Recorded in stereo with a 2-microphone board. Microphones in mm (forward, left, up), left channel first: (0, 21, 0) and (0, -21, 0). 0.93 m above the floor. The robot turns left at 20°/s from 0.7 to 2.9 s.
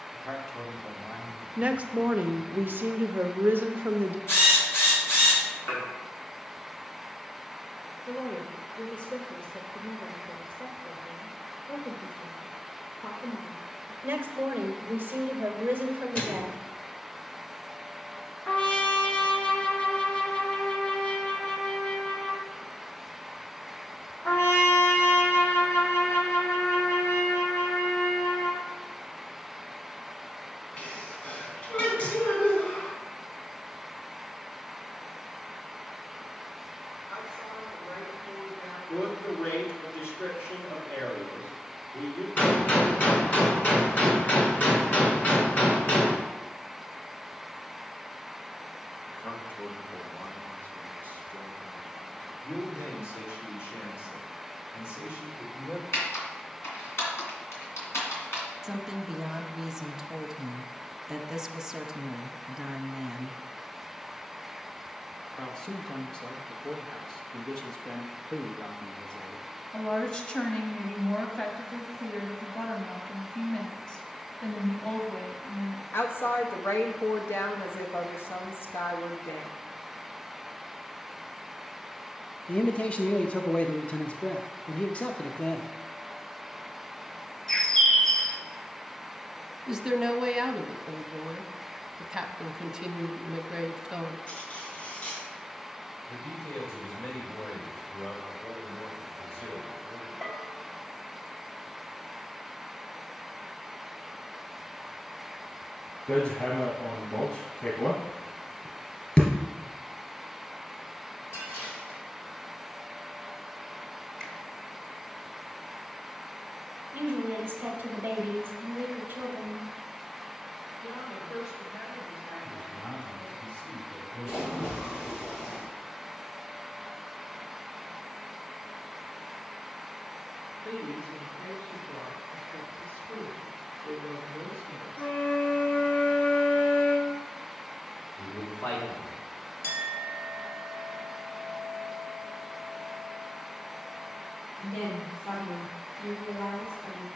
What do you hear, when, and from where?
0.1 s a man speaking: 15° left (ahead or behind), 1.5 m; by 1.5 s 25° left (ahead or behind), 1.5 m
1.6 s a woman speaking: 30° right (ahead or behind), 0.7 m; by 4.2 s 55° right (ahead or behind), 0.7 m
4.3 s a drill: 70° left (ahead or behind), 3 m
5.7 s dishes clattering: 85° left, 3 m
8.1 s a woman speaking: 30° left (ahead or behind), 1.1 m
14.0 s a woman speaking: 50° right (ahead or behind), 1.1 m
16.1 s a microwave: 35° left (ahead or behind), 1.3 m
18.5 s a trumpet: 30° left (ahead or behind), 0.8 m
24.2 s a trumpet: 65° left (ahead or behind), 2 m
30.8 s a sneeze: 40° left (ahead or behind), 3.5 m
37.1 s a woman speaking: 60° left (ahead or behind), 4 m
38.9 s a man speaking: 75° left (ahead or behind), 2 m
42.4 s a gunshot: 45° left (ahead or behind), 1.9 m
49.1 s a man speaking: 45° left (ahead or behind), 1.3 m
52.4 s a man speaking: 80° left, 2 m
55.9 s typing on a keyboard: 75° left (ahead or behind), 2.5 m
58.6 s a woman speaking: 10° right (ahead or behind), 0.7 m
65.3 s a man speaking: 15° left (ahead or behind), 1.0 m
69.7 s a woman speaking: 25° left (ahead or behind), 1.3 m
75.9 s a woman speaking: 60° left (ahead or behind), 0.9 m
82.5 s a man speaking: 30° left (ahead or behind), 0.5 m
87.5 s a bird: 10° left (ahead or behind), 0.5 m
89.7 s a woman speaking: 10° right (ahead or behind), 0.7 m
94.3 s cutlery clinking: 40° left (ahead or behind), 3 m
96.1 s a man speaking: 55° left (ahead or behind), 4.5 m
100.2 s a bell: 10° left (ahead or behind), 1.2 m
106.1 s hammering: 30° left (ahead or behind), 2.5 m
111.3 s dishes clattering: 55° left (ahead or behind), 2.5 m
114.2 s a finger snap: 25° left (ahead or behind), 1.9 m
116.9 s a woman speaking: 45° right (ahead or behind), 1.2 m
120.8 s a woman speaking: 85° left, 3.5 m
122.4 s a man speaking: 45° left (ahead or behind), 3 m
124.3 s a splash: 80° left, 4.5 m
130.6 s a woman speaking: 50° left (ahead or behind), 2 m
135.0 s a flute: 40° left (ahead or behind), 0.8 m
138.2 s a man speaking: 75° left (ahead or behind), 3 m
139.6 s a clink: 75° left (ahead or behind), 2 m
144.6 s a woman speaking: 80° left, 1.9 m